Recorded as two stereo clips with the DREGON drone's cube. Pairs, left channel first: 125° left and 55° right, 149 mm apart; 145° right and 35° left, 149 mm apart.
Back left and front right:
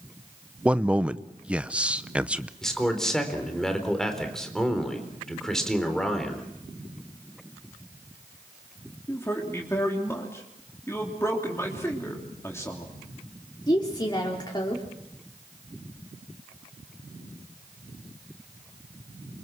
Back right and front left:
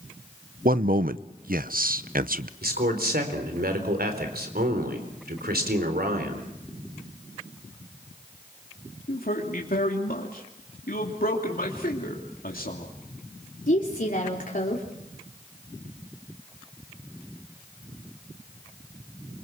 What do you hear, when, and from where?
0.7 s a man speaking: 25° left, 0.9 m
2.6 s a man speaking: 35° left, 4 m
9.1 s a man speaking: 165° right, 3 m
13.7 s a woman speaking: 175° right, 3 m